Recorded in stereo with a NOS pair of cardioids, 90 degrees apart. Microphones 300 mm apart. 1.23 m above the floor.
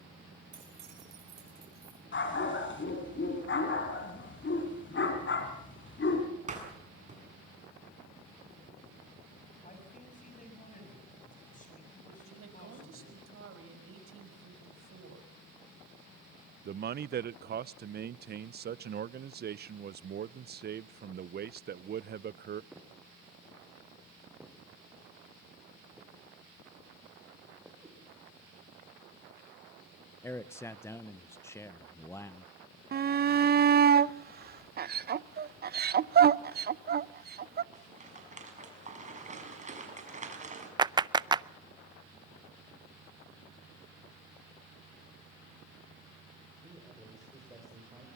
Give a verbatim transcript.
The money that it cost to maintain such an organization was more than saved from the waste that would have occurred. Eric sat down in his chair and laughed.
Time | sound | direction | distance
0.5 | keys jangling | 55° right | 7.5 m
2.1 | a dog barking | 40° left | 4 m
6.5 | a door slam | 25° right | 8 m
9.6 | a man speaking | 25° left | 7 m
12.2 | a woman speaking | 45° right | 6 m
16.6 | a man speaking | 35° right | 0.5 m
22.7 | footsteps | 5° right | 4.5 m
27.8 | a cat meowing | 10° right | 9.5 m
30.2 | a man speaking | 10° left | 0.7 m
32.9 | a shout | 30° right | 0.7 m
37.7 | a rattle | 25° right | 6 m
40.8 | a clap | 15° right | 0.5 m
46.6 | a man speaking | 10° right | 5.5 m